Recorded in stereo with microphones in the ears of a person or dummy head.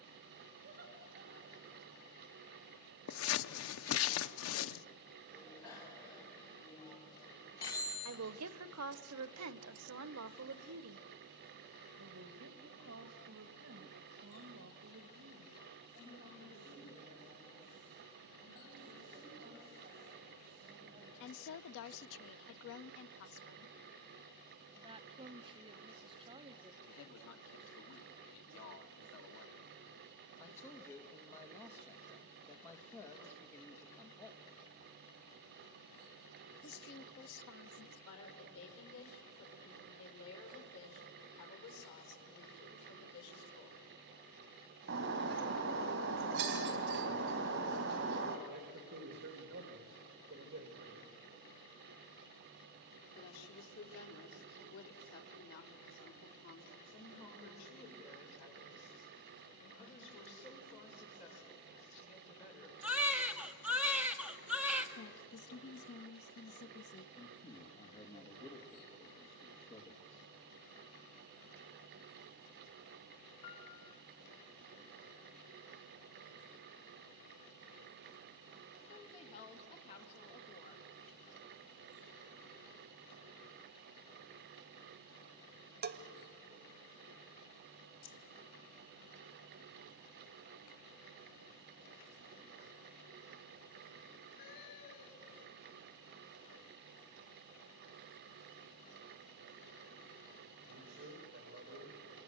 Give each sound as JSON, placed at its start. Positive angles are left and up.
{"t": 0.6, "sound": "laughter", "side_deg": -45, "distance_m": 4.0}
{"t": 3.1, "sound": "scissors", "side_deg": 70, "distance_m": 0.7}
{"t": 5.3, "sound": "a bicycle bell", "side_deg": 25, "distance_m": 4.0}
{"t": 8.1, "sound": "a woman speaking", "side_deg": -85, "distance_m": 0.8}
{"t": 12.0, "sound": "a woman speaking", "side_deg": -65, "distance_m": 1.5}
{"t": 15.9, "sound": "a woman speaking", "side_deg": -30, "distance_m": 9.0}
{"t": 21.2, "sound": "a woman speaking", "side_deg": 70, "distance_m": 0.5}
{"t": 24.8, "sound": "a woman speaking", "side_deg": -20, "distance_m": 0.9}
{"t": 26.9, "sound": "a man speaking", "side_deg": 85, "distance_m": 2.0}
{"t": 30.4, "sound": "a man speaking", "side_deg": 20, "distance_m": 2.0}
{"t": 36.6, "sound": "a woman speaking", "side_deg": 65, "distance_m": 1.2}
{"t": 38.1, "sound": "a woman speaking", "side_deg": 85, "distance_m": 5.5}
{"t": 44.9, "sound": "breaking glass", "side_deg": -50, "distance_m": 3.0}
{"t": 48.5, "sound": "a man speaking", "side_deg": -50, "distance_m": 2.5}
{"t": 53.1, "sound": "a woman speaking", "side_deg": 80, "distance_m": 4.5}
{"t": 56.9, "sound": "a woman speaking", "side_deg": 45, "distance_m": 5.5}
{"t": 62.8, "sound": "a baby crying", "side_deg": -5, "distance_m": 1.4}
{"t": 65.0, "sound": "a woman speaking", "side_deg": 50, "distance_m": 1.6}
{"t": 67.2, "sound": "a man speaking", "side_deg": 35, "distance_m": 2.5}
{"t": 73.4, "sound": "a piano", "side_deg": 35, "distance_m": 2.5}
{"t": 78.9, "sound": "a woman speaking", "side_deg": 40, "distance_m": 2.5}
{"t": 85.8, "sound": "a bell", "side_deg": -50, "distance_m": 0.6}
{"t": 88.0, "sound": "keys jangling", "side_deg": 70, "distance_m": 3.0}
{"t": 94.3, "sound": "a cat meowing", "side_deg": 60, "distance_m": 4.5}
{"t": 100.7, "sound": "a man speaking", "side_deg": -45, "distance_m": 5.0}